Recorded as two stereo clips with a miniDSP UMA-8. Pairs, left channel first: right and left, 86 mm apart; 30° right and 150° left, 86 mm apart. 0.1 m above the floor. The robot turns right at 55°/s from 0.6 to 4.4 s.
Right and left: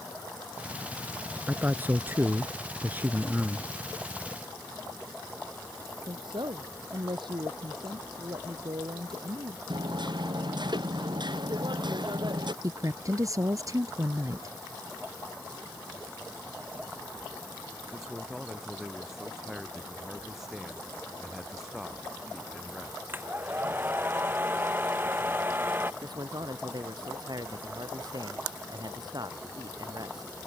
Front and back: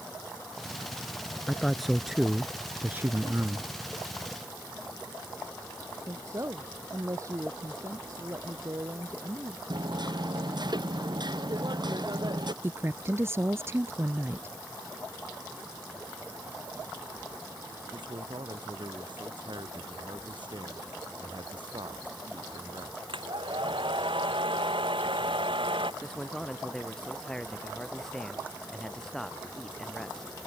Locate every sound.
1.5 s a man speaking: 40° left; by 3.7 s 160° left
6.1 s a woman speaking: 105° left
9.7 s hammering: 120° left
12.6 s a woman speaking: 105° left
17.9 s a man speaking: 175° left
23.1 s a hair dryer: 155° left
26.0 s a man speaking: 55° left